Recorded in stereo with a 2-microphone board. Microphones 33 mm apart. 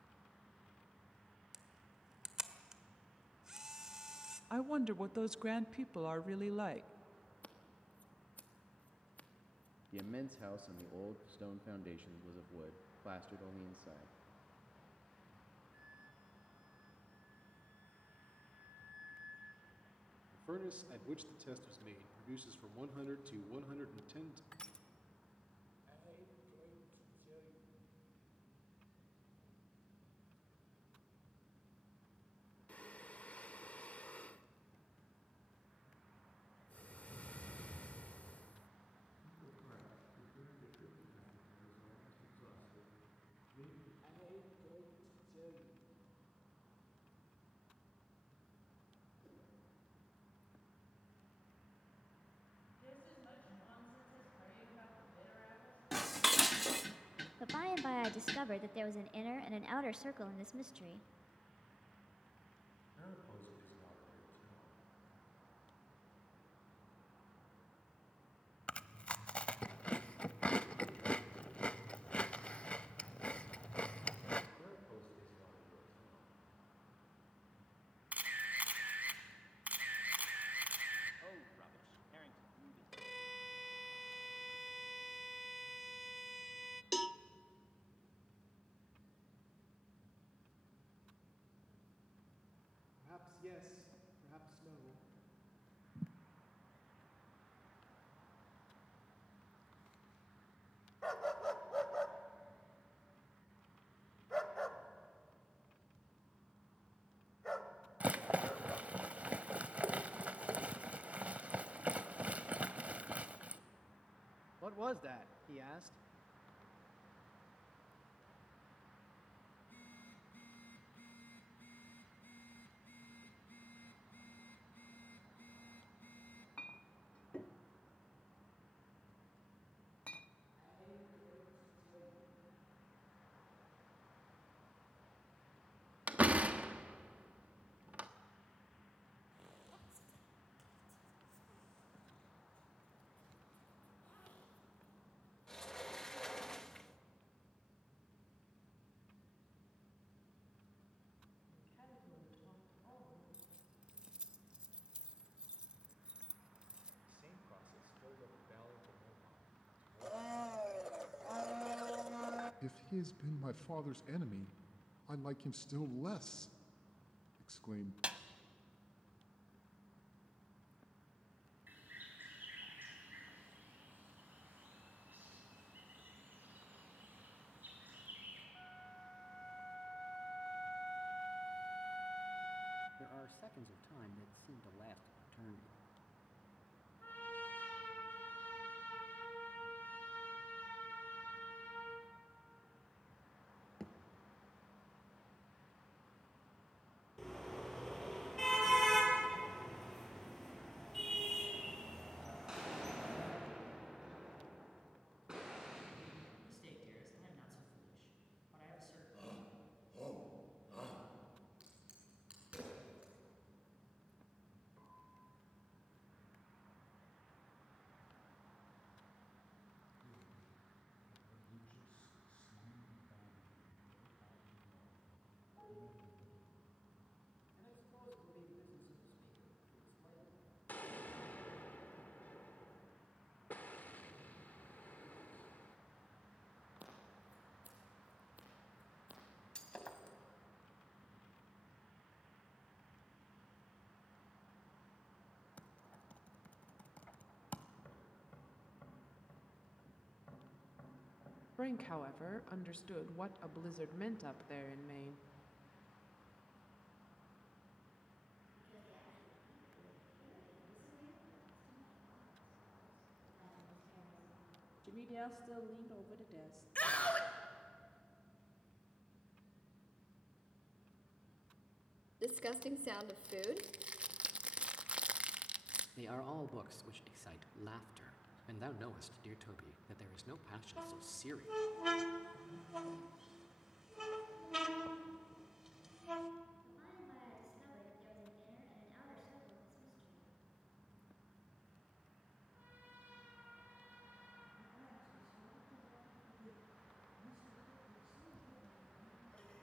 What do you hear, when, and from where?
1.5 s a camera shutter: 20° right (ahead or behind), 1.3 m
4.5 s a woman speaking: 25° right (ahead or behind), 0.6 m
7.4 s scissors: 55° left (ahead or behind), 1.4 m
9.9 s a man speaking: 55° right (ahead or behind), 0.8 m
15.7 s a flute: 65° right (ahead or behind), 7.5 m
20.3 s a man speaking: 45° right (ahead or behind), 1.4 m
24.5 s crushing: 30° left (ahead or behind), 0.9 m
25.9 s a man speaking: 80° right, 3 m
32.7 s breathing: 50° left (ahead or behind), 0.6 m
39.2 s a man speaking: 70° left (ahead or behind), 7.5 m
44.0 s a man speaking: 5° left (ahead or behind), 2.5 m
49.2 s a whoosh: 5° right (ahead or behind), 8 m
52.8 s a woman speaking: 50° left (ahead or behind), 5 m
55.9 s dishes clattering: 5° right (ahead or behind), 0.6 m
57.4 s a woman speaking: 25° right (ahead or behind), 0.8 m
63.0 s a man speaking: 80° left, 4.5 m
68.7 s chewing: 40° left (ahead or behind), 0.7 m
74.6 s a man speaking: 45° left (ahead or behind), 3 m
78.1 s a camera shutter: 55° right (ahead or behind), 1.3 m
81.2 s a man speaking: 20° left (ahead or behind), 1.3 m
82.9 s a violin: 5° right (ahead or behind), 0.7 m
86.9 s a cowbell: 5° right (ahead or behind), 0.6 m
93.0 s a man speaking: 25° right (ahead or behind), 2.5 m
96.0 s a thud: 20° right (ahead or behind), 0.7 m
101.0 s a dog barking: 10° left (ahead or behind), 1.6 m
108.0 s a rattle: 50° right (ahead or behind), 0.8 m
114.6 s a man speaking: 35° right (ahead or behind), 0.7 m
119.6 s a phone buzzing: 75° left (ahead or behind), 2.5 m
126.6 s a clink: 45° left (ahead or behind), 0.6 m
130.6 s a man speaking: 45° right (ahead or behind), 7.5 m
136.1 s a door slam: 50° right (ahead or behind), 1.1 m
139.3 s footsteps: 25° right (ahead or behind), 4 m; by 146.5 s 75° left (ahead or behind), 6.5 m
145.5 s a sliding door: 10° left (ahead or behind), 0.8 m
151.5 s a woman speaking: 40° left (ahead or behind), 6 m
153.3 s keys jangling: 30° right (ahead or behind), 0.8 m
157.0 s a man speaking: 50° right (ahead or behind), 3.5 m
160.0 s a blender: 15° right (ahead or behind), 0.6 m
162.6 s a man speaking: 20° left (ahead or behind), 0.6 m
168.0 s a snare drum: 40° right (ahead or behind), 1.0 m
171.7 s a bird: 75° right (ahead or behind), 5.5 m
178.6 s a flute: 20° left (ahead or behind), 0.8 m
183.0 s a man speaking: 65° left (ahead or behind), 1.1 m
187.0 s a trumpet: 85° left, 5 m
193.8 s a thud: 15° left (ahead or behind), 2.5 m
197.2 s a car horn: 10° left (ahead or behind), 7 m
202.5 s an explosion: 20° right (ahead or behind), 9 m
206.4 s a man speaking: 10° left (ahead or behind), 8 m
209.1 s a shout: 15° left (ahead or behind), 4 m
211.6 s a crack: 40° right (ahead or behind), 8 m
214.8 s a piano: 50° right (ahead or behind), 4 m
220.0 s a man speaking: 50° left (ahead or behind), 4 m
225.5 s a piano: 10° left (ahead or behind), 4.5 m
227.6 s a man speaking: 70° left (ahead or behind), 6 m
230.7 s an explosion: 65° left (ahead or behind), 1.7 m
236.8 s scissors: 60° right (ahead or behind), 5.5 m
239.6 s breaking glass: 30° left (ahead or behind), 2.5 m
245.6 s typing on a keyboard: 55° left (ahead or behind), 0.8 m
247.7 s tapping: 55° left (ahead or behind), 4 m
251.6 s a woman speaking: 35° left (ahead or behind), 1.0 m
258.6 s a woman speaking: 70° right (ahead or behind), 9.5 m
264.8 s a woman speaking: 5° left (ahead or behind), 1.5 m
266.8 s a scream: 50° left (ahead or behind), 3 m
272.2 s crumpling: 40° right (ahead or behind), 0.7 m
276.0 s a man speaking: centre (ahead or behind), 1.4 m
280.8 s a squeak: 10° right (ahead or behind), 1.7 m
286.6 s a woman speaking: 10° right (ahead or behind), 8.5 m
292.5 s a trumpet: 75° right (ahead or behind), 7 m
294.6 s a man speaking: 55° right (ahead or behind), 7.5 m
298.2 s a toilet flushing: 30° left (ahead or behind), 4 m